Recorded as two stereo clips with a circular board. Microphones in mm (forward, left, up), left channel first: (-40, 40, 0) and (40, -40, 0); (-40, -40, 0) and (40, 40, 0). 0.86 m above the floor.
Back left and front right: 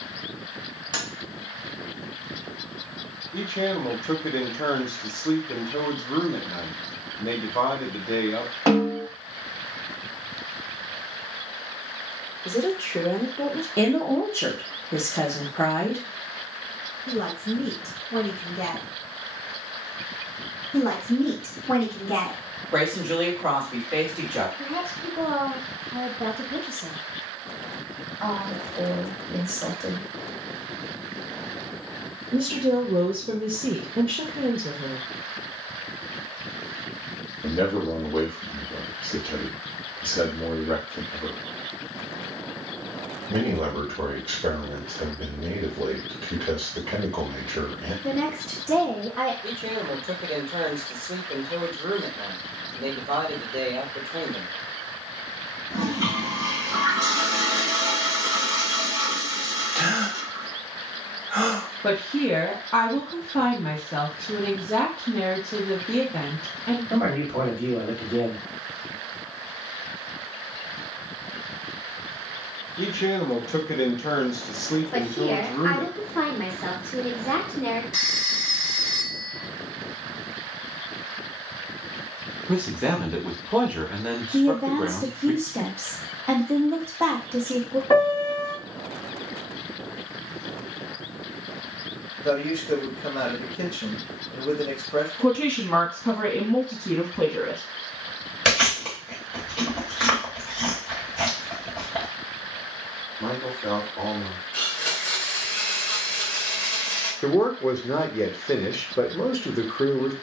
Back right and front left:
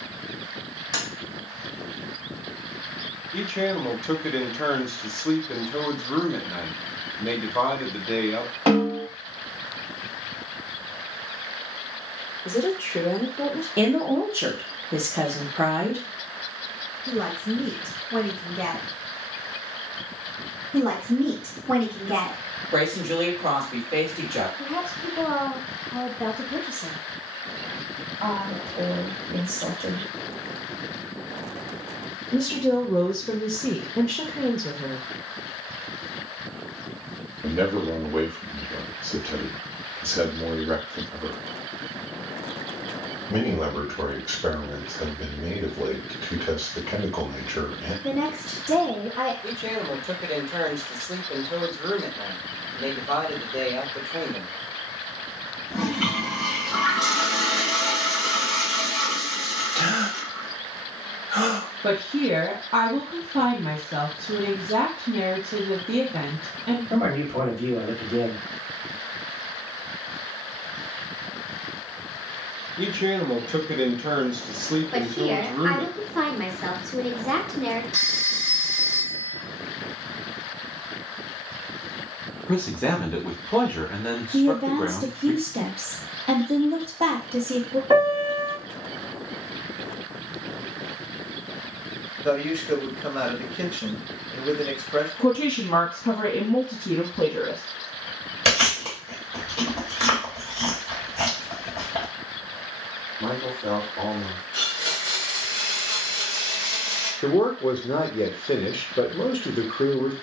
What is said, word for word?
Each animal took it in turns to sleep in Toad's room at night, and they divided the day up. Is it a true anecdote? In the orchard, his cousin cried. He likes meat when he can get it. He likes meat when he can get it. Bryce and Julia Crosby faced each other. Perhaps people are, are about to purchase it. Odd or insulted. Mister Dill rose from his seat and shook hands with her. "He'll never run away from me again," said Teddy, his head more erect than ever. Many laboratory experiments have been made of late to test the chemical nature and... The next day, I... Each animal took it in turns to sleep in Toad's room at night, and they divided the day up between them. But here, I will confine myself to an exact narrative of the event and... From our new point of view, I look again. Each animal took it in turns to sleep but in here, Toad's room. I will confine myself to an exact narrative. Chris examined it with pleasure and then he struck the ground. He advanced a few steps and then looked back to see if... Valyushka would come out of the kitchen and with an expression... Quotation marks cover a multitude of plagiarists. Michael felt almost. The work was not yet finished, but most of the crew was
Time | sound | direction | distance
0.9 | tapping | 5° right | 0.9 m
3.3 | a man speaking | 140° left | 0.7 m
8.7 | a snare drum | 15° left | 1.3 m
12.4 | a woman speaking | 175° left | 0.6 m
13.8 | a woman speaking | 90° left | 0.8 m
17.1 | a woman speaking | 115° left | 0.8 m
20.7 | a woman speaking | 85° left | 1.5 m
22.7 | a woman speaking | 35° left | 1.5 m
24.6 | a woman speaking | 30° right | 0.9 m
28.2 | a woman speaking | 40° left | 1.6 m
32.3 | a woman speaking | 50° right | 0.5 m
37.4 | a man speaking | 110° left | 1.0 m
43.3 | a man speaking | 10° right | 1.1 m
48.0 | a woman speaking | 25° left | 1.4 m
49.4 | a man speaking | 10° right | 1.1 m
55.7 | a toilet flushing | 40° right | 0.7 m
59.7 | a gasp | 35° left | 1.6 m
61.8 | a woman speaking | 60° left | 0.8 m
66.9 | a man speaking | 30° left | 1.4 m
72.8 | a man speaking | 85° left | 0.8 m
74.9 | a woman speaking | 120° left | 0.8 m
77.9 | a phone ringing | 35° left | 1.7 m
82.5 | a man speaking | 95° right | 0.6 m
84.3 | a woman speaking | 20° left | 0.9 m
87.9 | a piano | 85° left | 1.0 m
92.2 | a man speaking | 115° left | 0.9 m
95.2 | a woman speaking | 150° right | 1.0 m
98.5 | chewing | 40° left | 1.7 m
103.2 | a man speaking | 30° left | 1.4 m
104.5 | a blender | 65° left | 0.7 m
107.2 | a man speaking | 170° right | 0.5 m